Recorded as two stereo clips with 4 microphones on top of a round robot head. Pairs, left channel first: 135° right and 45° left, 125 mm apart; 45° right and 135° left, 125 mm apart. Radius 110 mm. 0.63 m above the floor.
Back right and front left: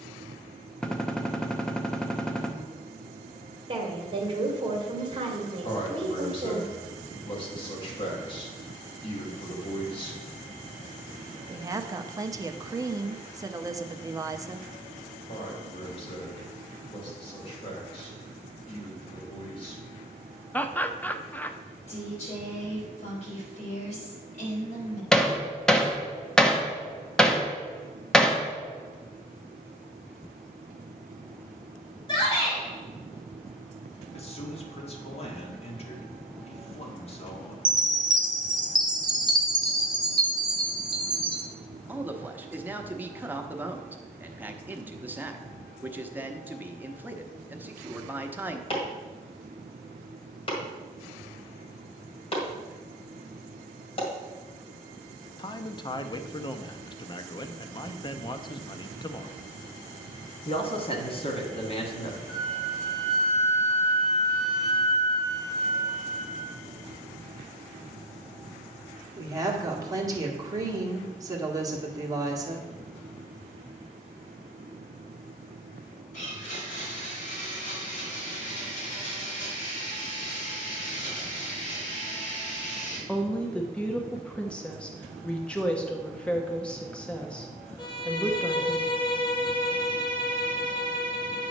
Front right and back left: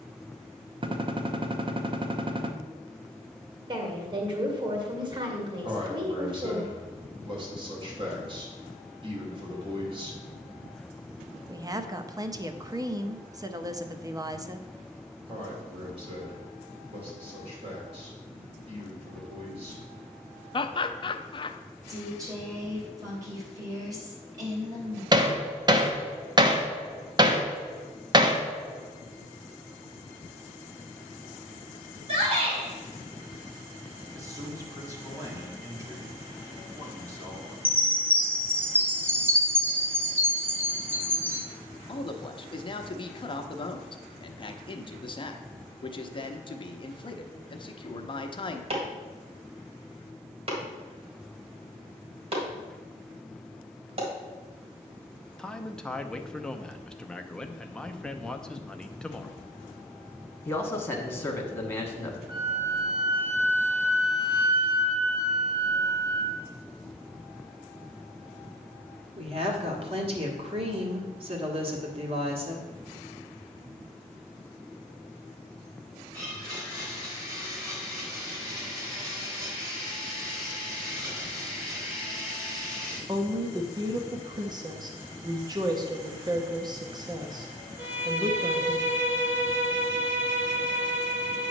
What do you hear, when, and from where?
0.8 s a gunshot: 140° left, 0.8 m
3.7 s a woman speaking: 90° left, 1.8 m
5.6 s a man speaking: straight behind, 2.5 m
11.5 s a woman speaking: 90° left, 0.7 m
15.3 s a man speaking: straight behind, 3.5 m
20.5 s laughter: 65° right, 0.7 m
21.9 s a woman speaking: 165° right, 4 m
25.1 s hammering: 140° left, 1.0 m
32.1 s a shout: 170° left, 2.5 m
34.1 s a man speaking: 165° right, 1.9 m
37.6 s a chime: 70° left, 1.1 m
41.9 s a man speaking: 25° right, 0.9 m
48.7 s chopping: straight behind, 1.9 m
55.4 s a man speaking: 125° right, 0.7 m
60.5 s a man speaking: 115° right, 1.5 m
62.3 s a flute: 170° left, 2.5 m
69.2 s a woman speaking: 100° left, 1.5 m
76.1 s a blender: 155° right, 3 m
83.1 s a woman speaking: 150° left, 0.9 m
87.8 s a violin: 155° right, 1.5 m